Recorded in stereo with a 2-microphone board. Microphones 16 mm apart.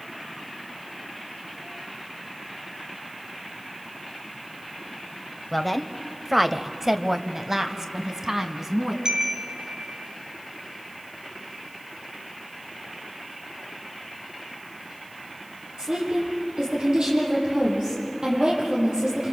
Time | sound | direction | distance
5.5 | a woman speaking | 5° left (ahead or behind) | 0.9 m
9.1 | a chime | 55° right (ahead or behind) | 4.5 m
15.8 | a woman speaking | 65° right (ahead or behind) | 7.5 m